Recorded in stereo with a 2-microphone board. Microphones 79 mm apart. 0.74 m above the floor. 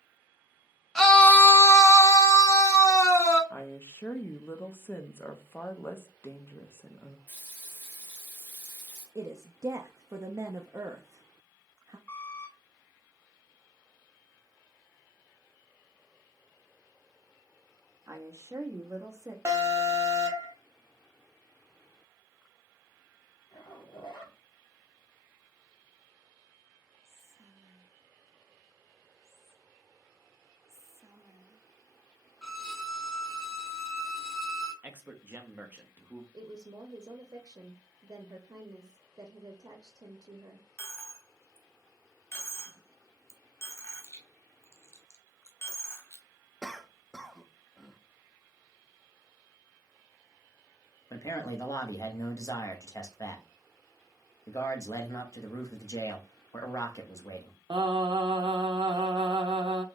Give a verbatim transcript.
I assure you little sins are far less dangerous and un- It is death for the men of earth. I assure you little sins. Expert gem merchant who... It was more his own affection than her kindness that had attached him to her. Apparently the lobby had no desire to test that. The guards led him up to the roof of the jail, where a rocket was waiting. Uh...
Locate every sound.
0.9 s a scream: 5° left (ahead or behind), 0.6 m; by 3.4 s 40° left (ahead or behind), 1.8 m
3.5 s a woman speaking: 30° left (ahead or behind), 0.6 m
7.3 s a running tap: 25° left (ahead or behind), 1.5 m
9.2 s a woman speaking: 35° right (ahead or behind), 0.5 m
12.1 s a squeak: 20° left (ahead or behind), 0.9 m
18.1 s a woman speaking: 35° right (ahead or behind), 0.9 m
19.4 s an alarm: 35° right (ahead or behind), 1.0 m
23.5 s a zipper: 85° left, 2.5 m
27.1 s whispering: 35° right (ahead or behind), 0.5 m
32.4 s a violin: 5° left (ahead or behind), 1.1 m
34.8 s a man speaking: 20° right (ahead or behind), 0.7 m
36.3 s a woman speaking: 50° right (ahead or behind), 0.8 m
40.8 s a dropped coin: 35° left (ahead or behind), 0.8 m
46.6 s a cough: centre (ahead or behind), 0.6 m
51.1 s a man speaking: 45° left (ahead or behind), 0.9 m
57.7 s singing: 80° right, 0.6 m